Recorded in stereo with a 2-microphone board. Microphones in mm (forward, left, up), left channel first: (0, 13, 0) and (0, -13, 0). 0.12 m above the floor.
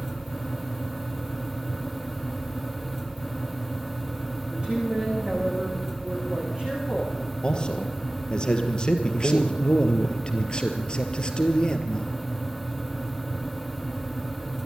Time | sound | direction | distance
4.5 | a woman speaking | 45° right (ahead or behind) | 9 m
7.4 | a man speaking | 40° left (ahead or behind) | 2 m
9.1 | a man speaking | 35° left (ahead or behind) | 2.5 m